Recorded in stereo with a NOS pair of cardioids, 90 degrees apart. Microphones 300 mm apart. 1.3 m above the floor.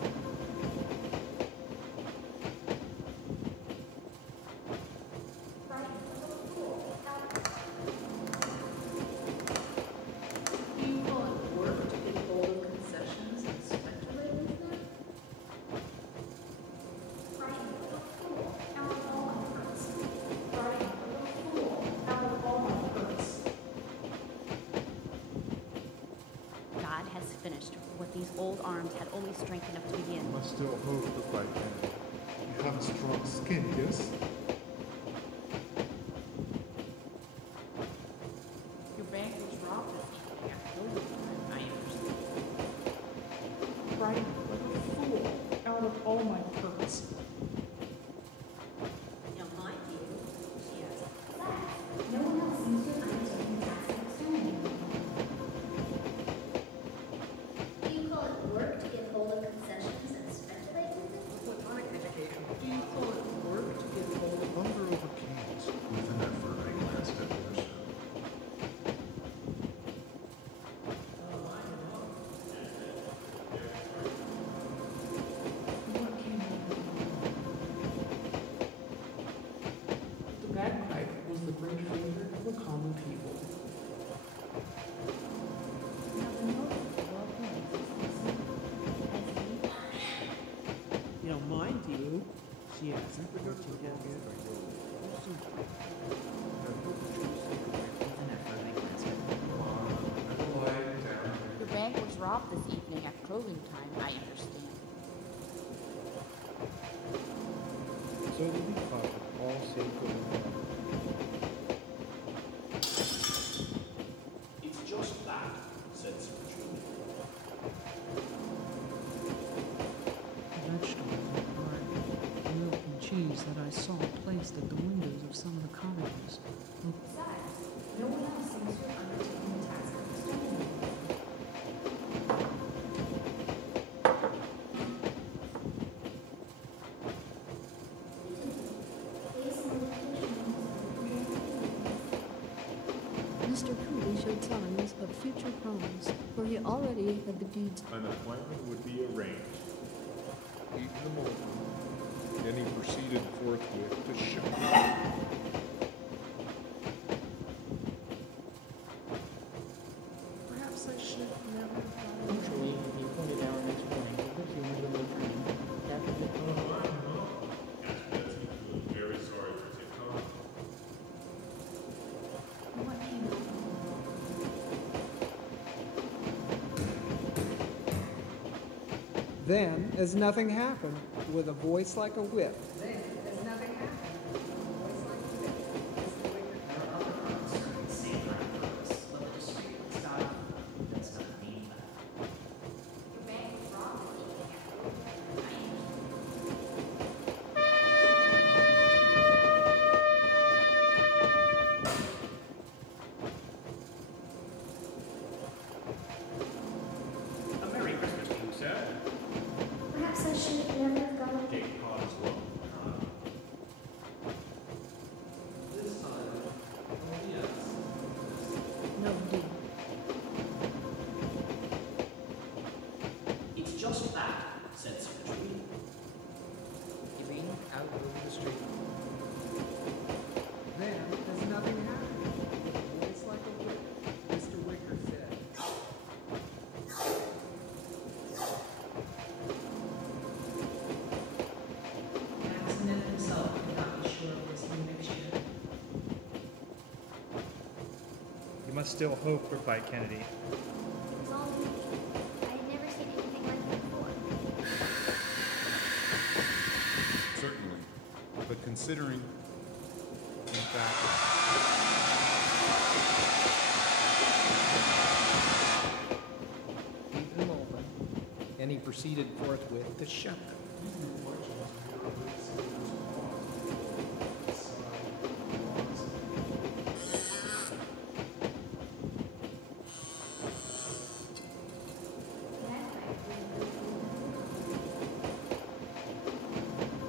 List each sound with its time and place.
5.7 s a woman speaking: 10° right, 4.5 m
7.3 s tapping: 35° right, 1.0 m
10.8 s a woman speaking: 45° left, 2.5 m
17.4 s a woman speaking: 40° left, 4.5 m
20.6 s a woman speaking: 10° right, 4 m
26.8 s a woman speaking: 5° left, 0.8 m
30.2 s a man speaking: 15° right, 0.7 m
32.5 s a man speaking: 30° left, 1.4 m
39.0 s a woman speaking: 45° left, 1.8 m
44.0 s a woman speaking: 30° left, 1.5 m
49.3 s a woman speaking: straight ahead, 5 m
51.3 s a woman speaking: 5° left, 5 m
57.8 s a woman speaking: 25° left, 4.5 m
61.3 s a man speaking: 40° right, 2 m
62.6 s a woman speaking: 35° left, 2 m
64.5 s a man speaking: 45° left, 0.5 m
65.9 s a man speaking: 50° left, 3 m
71.2 s a man speaking: 25° right, 4 m
75.9 s a woman speaking: 30° left, 3 m
80.3 s a woman speaking: 5° right, 4.5 m
86.2 s a woman speaking: 5° left, 1.7 m
89.7 s a cat meowing: 20° right, 4 m
91.2 s a woman speaking: 30° left, 0.6 m
93.2 s a man speaking: 40° right, 0.6 m
98.0 s a man speaking: 65° right, 1.6 m
99.4 s a man speaking: 35° right, 5.5 m
101.6 s a woman speaking: 15° left, 0.9 m
108.3 s a man speaking: 30° right, 1.0 m
112.8 s breaking glass: 15° left, 2.5 m
114.6 s a man speaking: 20° left, 4.5 m
120.5 s a woman speaking: 55° right, 0.7 m
127.0 s a woman speaking: 10° left, 6 m
132.3 s a clink: 50° right, 0.5 m
134.7 s a snare drum: 60° right, 2.5 m
138.2 s a woman speaking: 35° right, 6 m
143.5 s a woman speaking: straight ahead, 0.7 m
147.9 s a man speaking: 5° right, 1.4 m
150.8 s a man speaking: 40° left, 0.9 m
154.5 s dishes clattering: 25° left, 0.7 m
160.5 s a woman speaking: 45° right, 1.2 m
162.3 s a man speaking: 15° right, 1.4 m
166.4 s a man speaking: 30° left, 6 m
172.7 s a woman speaking: 5° right, 3 m
176.8 s knocking: 30° left, 7 m
179.4 s a woman speaking: 20° left, 0.6 m
182.7 s a woman speaking: straight ahead, 6.5 m
186.7 s a man speaking: 60° right, 2.5 m
193.1 s a woman speaking: 70° right, 4.5 m
197.6 s a trumpet: 40° left, 1.5 m
201.8 s a snare drum: 10° left, 2.5 m
207.6 s a man speaking: 30° left, 3.5 m
209.9 s a woman speaking: 10° left, 6.5 m
211.5 s a man speaking: 30° left, 5.5 m
215.5 s a man speaking: 55° right, 3 m
218.9 s a woman speaking: 55° right, 1.1 m
223.6 s a man speaking: 50° right, 4 m
227.2 s a man speaking: 45° left, 1.3 m
230.7 s a woman speaking: 45° left, 1.4 m
235.5 s tape being pulled: 5° left, 3.5 m
242.5 s a woman speaking: 35° right, 6.5 m
248.7 s a man speaking: 30° right, 0.7 m
251.1 s a woman speaking: 60° right, 1.2 m
254.6 s crushing: 50° right, 5.5 m
257.4 s a man speaking: 40° left, 1.0 m
260.5 s a hair dryer: 35° left, 5 m
267.1 s a man speaking: 65° left, 0.6 m
270.8 s a man speaking: 20° right, 6 m
276.9 s a squeak: 15° left, 0.8 m
282.5 s a woman speaking: 35° right, 5 m